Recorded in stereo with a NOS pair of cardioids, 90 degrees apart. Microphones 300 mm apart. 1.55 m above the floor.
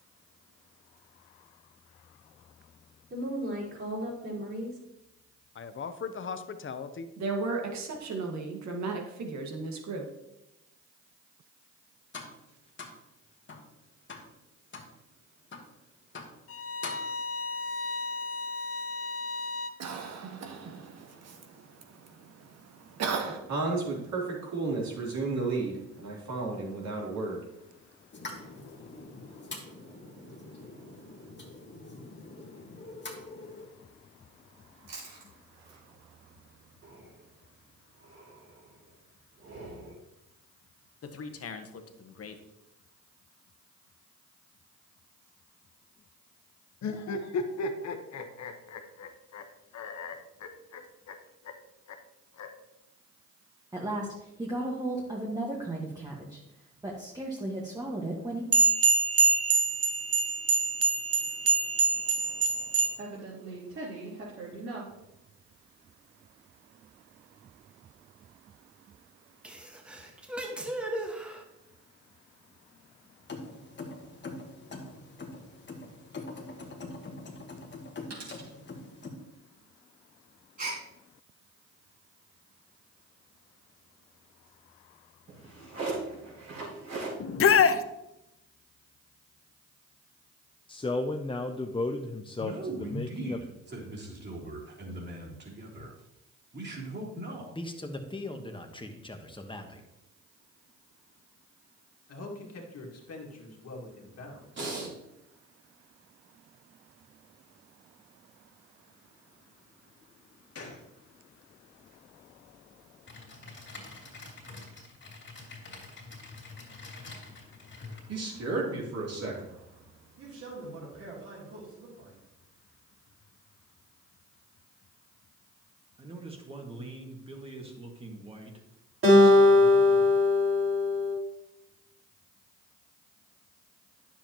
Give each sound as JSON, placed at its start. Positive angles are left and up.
{"t": 3.1, "sound": "a woman speaking", "azimuth_deg": -40, "distance_m": 4.0}
{"t": 5.5, "sound": "a man speaking", "azimuth_deg": 40, "distance_m": 0.8}
{"t": 7.2, "sound": "a woman speaking", "azimuth_deg": -65, "distance_m": 1.9}
{"t": 12.1, "sound": "tapping", "azimuth_deg": 40, "distance_m": 1.5}
{"t": 16.5, "sound": "a violin", "azimuth_deg": 50, "distance_m": 0.8}
{"t": 19.8, "sound": "a cough", "azimuth_deg": -60, "distance_m": 1.5}
{"t": 23.5, "sound": "a man speaking", "azimuth_deg": -65, "distance_m": 3.5}
{"t": 28.1, "sound": "a pop", "azimuth_deg": 35, "distance_m": 1.8}
{"t": 34.9, "sound": "chewing", "azimuth_deg": -65, "distance_m": 3.5}
{"t": 36.8, "sound": "breathing", "azimuth_deg": -50, "distance_m": 5.0}
{"t": 41.0, "sound": "a man speaking", "azimuth_deg": 55, "distance_m": 1.1}
{"t": 46.8, "sound": "laughter", "azimuth_deg": 65, "distance_m": 1.1}
{"t": 53.7, "sound": "a woman speaking", "azimuth_deg": -15, "distance_m": 1.6}
{"t": 58.5, "sound": "a bell", "azimuth_deg": -50, "distance_m": 1.1}
{"t": 63.0, "sound": "a woman speaking", "azimuth_deg": -45, "distance_m": 3.5}
{"t": 69.4, "sound": "a sneeze", "azimuth_deg": -5, "distance_m": 1.5}
{"t": 73.3, "sound": "keys jangling", "azimuth_deg": 40, "distance_m": 1.5}
{"t": 78.1, "sound": "a dropped coin", "azimuth_deg": -55, "distance_m": 3.5}
{"t": 80.6, "sound": "a gasp", "azimuth_deg": -30, "distance_m": 4.0}
{"t": 85.3, "sound": "a drawer", "azimuth_deg": -60, "distance_m": 4.5}
{"t": 87.2, "sound": "a shout", "azimuth_deg": 50, "distance_m": 0.7}
{"t": 90.7, "sound": "a man speaking", "azimuth_deg": 20, "distance_m": 0.5}
{"t": 92.4, "sound": "a man speaking", "azimuth_deg": -35, "distance_m": 3.5}
{"t": 97.5, "sound": "a man speaking", "azimuth_deg": 15, "distance_m": 1.3}
{"t": 102.1, "sound": "a man speaking", "azimuth_deg": 55, "distance_m": 2.0}
{"t": 104.6, "sound": "breathing", "azimuth_deg": -40, "distance_m": 3.0}
{"t": 110.5, "sound": "a gunshot", "azimuth_deg": 50, "distance_m": 1.8}
{"t": 113.1, "sound": "typing on a keyboard", "azimuth_deg": 40, "distance_m": 3.0}
{"t": 118.1, "sound": "a man speaking", "azimuth_deg": -55, "distance_m": 3.0}
{"t": 120.2, "sound": "a man speaking", "azimuth_deg": -50, "distance_m": 3.5}
{"t": 126.0, "sound": "a man speaking", "azimuth_deg": -20, "distance_m": 2.0}
{"t": 129.0, "sound": "a guitar", "azimuth_deg": -45, "distance_m": 4.0}